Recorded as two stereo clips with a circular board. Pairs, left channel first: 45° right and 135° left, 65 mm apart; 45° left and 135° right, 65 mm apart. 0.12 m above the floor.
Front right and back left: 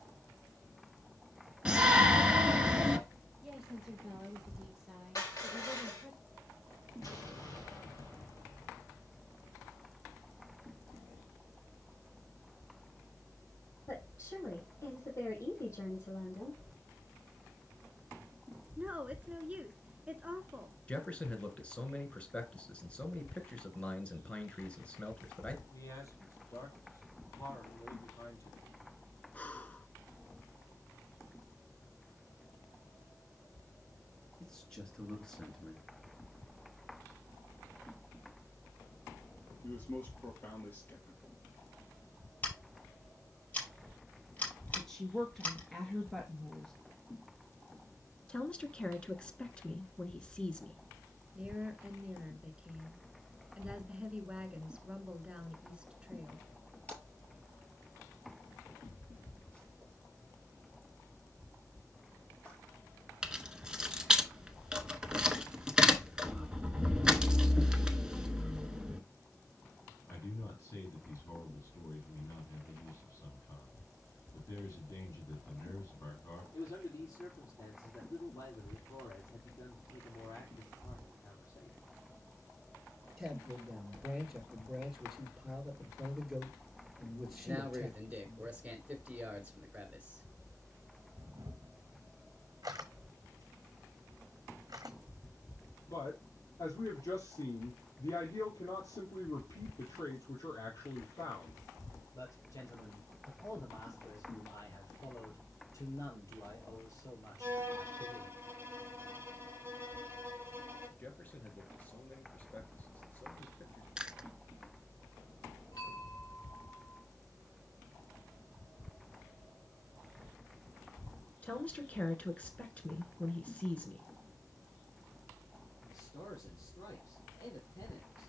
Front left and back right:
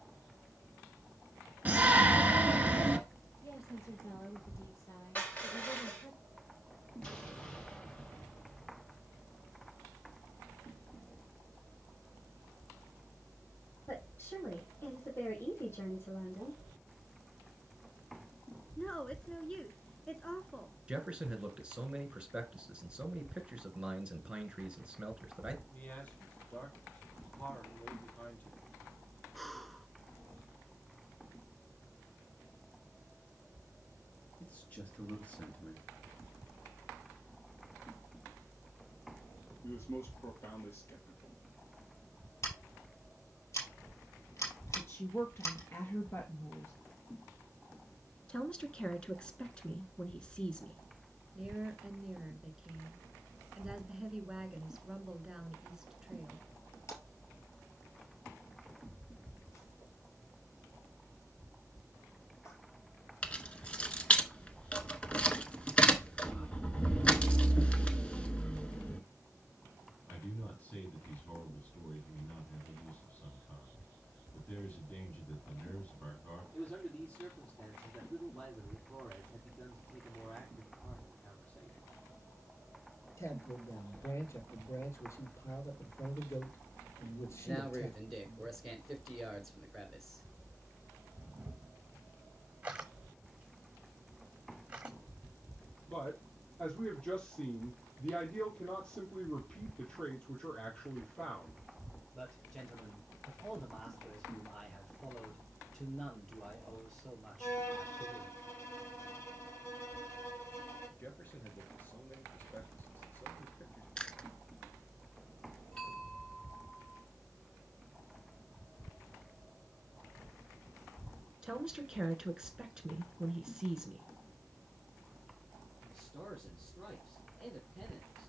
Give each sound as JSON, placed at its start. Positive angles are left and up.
{"t": 1.6, "sound": "a shout", "azimuth_deg": -165, "distance_m": 1.2}
{"t": 3.4, "sound": "a woman speaking", "azimuth_deg": 60, "distance_m": 2.5}
{"t": 5.2, "sound": "crushing", "azimuth_deg": -20, "distance_m": 4.0}
{"t": 7.0, "sound": "an explosion", "azimuth_deg": -30, "distance_m": 3.5}
{"t": 13.9, "sound": "a woman speaking", "azimuth_deg": -5, "distance_m": 3.5}
{"t": 18.8, "sound": "a woman speaking", "azimuth_deg": 100, "distance_m": 1.2}
{"t": 20.9, "sound": "a man speaking", "azimuth_deg": -85, "distance_m": 1.4}
{"t": 25.7, "sound": "a man speaking", "azimuth_deg": -20, "distance_m": 2.5}
{"t": 29.3, "sound": "breathing", "azimuth_deg": -45, "distance_m": 0.5}
{"t": 34.4, "sound": "a man speaking", "azimuth_deg": 25, "distance_m": 1.9}
{"t": 39.6, "sound": "a man speaking", "azimuth_deg": 5, "distance_m": 3.0}
{"t": 42.4, "sound": "scissors", "azimuth_deg": 15, "distance_m": 2.5}
{"t": 44.8, "sound": "a woman speaking", "azimuth_deg": 35, "distance_m": 1.4}
{"t": 48.3, "sound": "a woman speaking", "azimuth_deg": 0, "distance_m": 1.1}
{"t": 51.4, "sound": "a woman speaking", "azimuth_deg": 165, "distance_m": 1.1}
{"t": 56.9, "sound": "a splash", "azimuth_deg": 20, "distance_m": 2.0}
{"t": 63.2, "sound": "keys jangling", "azimuth_deg": 80, "distance_m": 0.9}
{"t": 70.1, "sound": "a man speaking", "azimuth_deg": -15, "distance_m": 4.5}
{"t": 76.5, "sound": "a man speaking", "azimuth_deg": -20, "distance_m": 4.0}
{"t": 83.2, "sound": "a man speaking", "azimuth_deg": 50, "distance_m": 2.0}
{"t": 87.5, "sound": "a man speaking", "azimuth_deg": 130, "distance_m": 1.7}
{"t": 91.2, "sound": "a camera shutter", "azimuth_deg": 155, "distance_m": 1.1}
{"t": 95.9, "sound": "a man speaking", "azimuth_deg": -30, "distance_m": 2.5}
{"t": 102.1, "sound": "a man speaking", "azimuth_deg": -35, "distance_m": 3.0}
{"t": 107.4, "sound": "a violin", "azimuth_deg": 85, "distance_m": 1.6}
{"t": 111.0, "sound": "a man speaking", "azimuth_deg": 5, "distance_m": 2.0}
{"t": 114.0, "sound": "chewing", "azimuth_deg": 90, "distance_m": 0.5}
{"t": 115.7, "sound": "a bell", "azimuth_deg": -35, "distance_m": 3.0}
{"t": 121.4, "sound": "a woman speaking", "azimuth_deg": -75, "distance_m": 1.4}
{"t": 125.9, "sound": "a man speaking", "azimuth_deg": -30, "distance_m": 3.0}